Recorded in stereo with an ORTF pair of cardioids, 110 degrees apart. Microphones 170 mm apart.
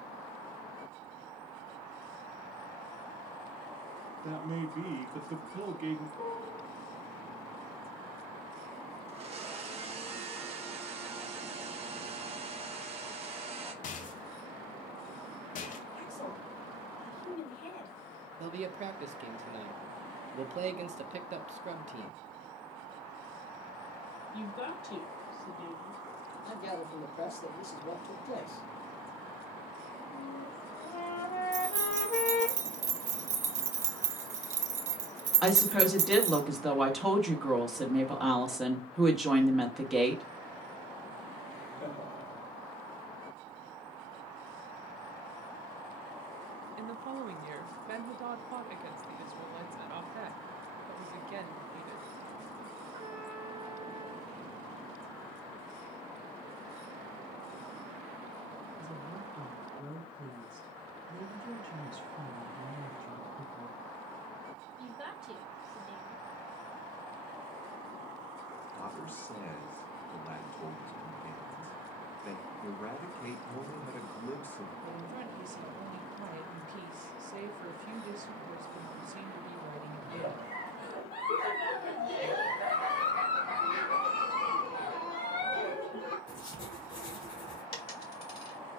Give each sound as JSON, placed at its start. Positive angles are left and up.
{"t": 4.2, "sound": "a man speaking", "azimuth_deg": -45, "distance_m": 1.4}
{"t": 6.2, "sound": "a piano", "azimuth_deg": 25, "distance_m": 0.7}
{"t": 9.1, "sound": "a blender", "azimuth_deg": -40, "distance_m": 0.9}
{"t": 13.8, "sound": "a rattle", "azimuth_deg": 50, "distance_m": 0.7}
{"t": 15.9, "sound": "a woman speaking", "azimuth_deg": 70, "distance_m": 3.0}
{"t": 18.4, "sound": "a man speaking", "azimuth_deg": -45, "distance_m": 0.7}
{"t": 24.3, "sound": "a woman speaking", "azimuth_deg": 50, "distance_m": 2.0}
{"t": 26.4, "sound": "a man speaking", "azimuth_deg": 65, "distance_m": 2.0}
{"t": 30.1, "sound": "a flute", "azimuth_deg": 50, "distance_m": 1.1}
{"t": 31.5, "sound": "keys jangling", "azimuth_deg": -45, "distance_m": 1.0}
{"t": 35.4, "sound": "a woman speaking", "azimuth_deg": 0, "distance_m": 1.3}
{"t": 41.5, "sound": "laughter", "azimuth_deg": 65, "distance_m": 3.0}
{"t": 46.8, "sound": "a woman speaking", "azimuth_deg": -60, "distance_m": 0.6}
{"t": 52.9, "sound": "a trumpet", "azimuth_deg": -30, "distance_m": 1.4}
{"t": 58.8, "sound": "a woman speaking", "azimuth_deg": -35, "distance_m": 1.7}
{"t": 64.8, "sound": "a woman speaking", "azimuth_deg": -10, "distance_m": 0.8}
{"t": 68.8, "sound": "a man speaking", "azimuth_deg": 10, "distance_m": 1.1}
{"t": 74.8, "sound": "a woman speaking", "azimuth_deg": -50, "distance_m": 0.9}
{"t": 80.0, "sound": "a giggle", "azimuth_deg": 60, "distance_m": 2.5}
{"t": 86.3, "sound": "writing", "azimuth_deg": 55, "distance_m": 2.5}
{"t": 87.7, "sound": "a dropped coin", "azimuth_deg": 40, "distance_m": 1.9}